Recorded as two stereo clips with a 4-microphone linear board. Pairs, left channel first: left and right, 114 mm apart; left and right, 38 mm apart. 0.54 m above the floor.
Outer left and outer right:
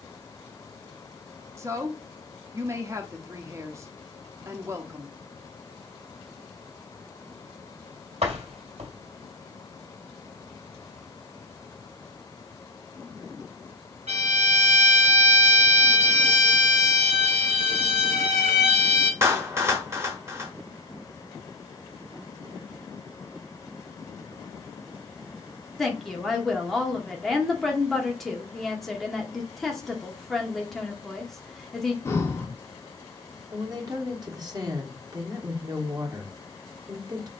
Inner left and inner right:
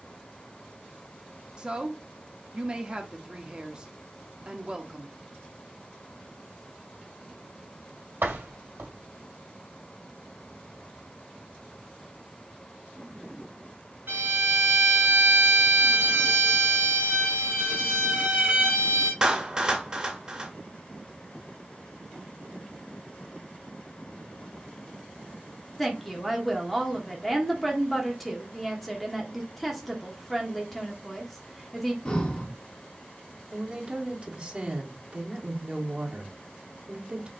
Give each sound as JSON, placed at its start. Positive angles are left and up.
{"t": 1.6, "sound": "a woman speaking", "side_deg": -25, "distance_m": 0.8}
{"t": 8.2, "sound": "a door slam", "side_deg": -70, "distance_m": 2.0}
{"t": 14.1, "sound": "a violin", "side_deg": -75, "distance_m": 2.0}
{"t": 19.2, "sound": "a clap", "side_deg": -25, "distance_m": 1.0}
{"t": 25.8, "sound": "a woman speaking", "side_deg": 0, "distance_m": 0.9}
{"t": 32.0, "sound": "breathing", "side_deg": 25, "distance_m": 0.9}
{"t": 33.5, "sound": "a woman speaking", "side_deg": -35, "distance_m": 1.4}